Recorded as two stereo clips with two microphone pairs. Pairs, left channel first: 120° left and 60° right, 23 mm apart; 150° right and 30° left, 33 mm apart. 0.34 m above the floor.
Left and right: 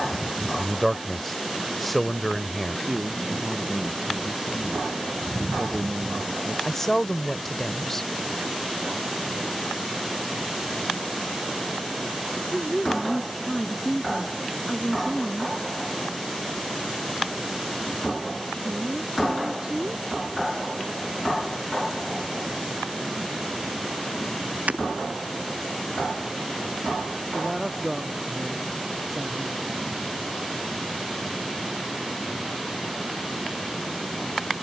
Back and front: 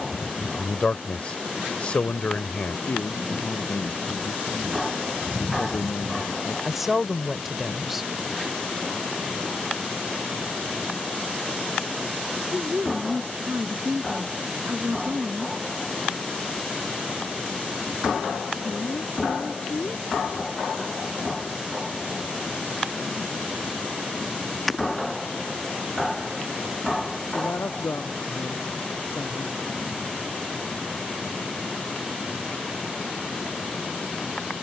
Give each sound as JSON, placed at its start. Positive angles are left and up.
{"t": 0.6, "sound": "a man speaking", "azimuth_deg": -160}
{"t": 2.9, "sound": "a man speaking", "azimuth_deg": -125}
{"t": 6.7, "sound": "a woman speaking", "azimuth_deg": 95}
{"t": 12.5, "sound": "a woman speaking", "azimuth_deg": 40}
{"t": 18.6, "sound": "a woman speaking", "azimuth_deg": -100}
{"t": 24.7, "sound": "breaking glass", "azimuth_deg": -60}
{"t": 27.3, "sound": "a man speaking", "azimuth_deg": -140}